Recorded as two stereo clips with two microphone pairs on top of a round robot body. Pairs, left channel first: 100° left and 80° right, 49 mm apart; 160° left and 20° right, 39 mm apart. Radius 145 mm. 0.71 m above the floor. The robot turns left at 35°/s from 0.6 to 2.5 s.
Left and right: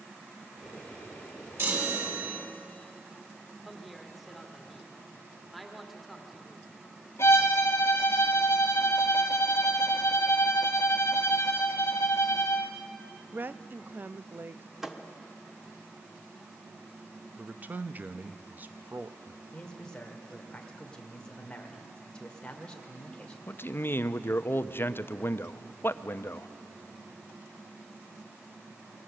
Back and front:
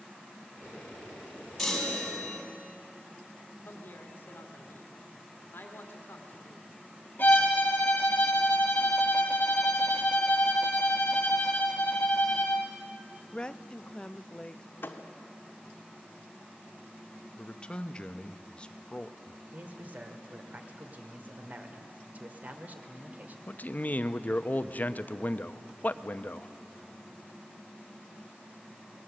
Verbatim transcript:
Rest in Klamath Lake. The return journey is fraught. He is reserved for the practical genius of America to establish communication. What do you mean with your old gent at the window? What window?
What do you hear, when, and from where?
1.6 s a chime: 110° right, 4 m; by 2.4 s 140° right, 4 m
3.6 s a woman speaking: 170° right, 2.5 m
7.2 s a violin: 135° left, 0.6 m
13.3 s a woman speaking: 130° right, 0.8 m
14.8 s a thud: 160° right, 1.2 m
17.4 s a man speaking: 135° right, 0.9 m
19.5 s a man speaking: 30° left, 2.5 m
23.5 s a man speaking: 120° left, 0.9 m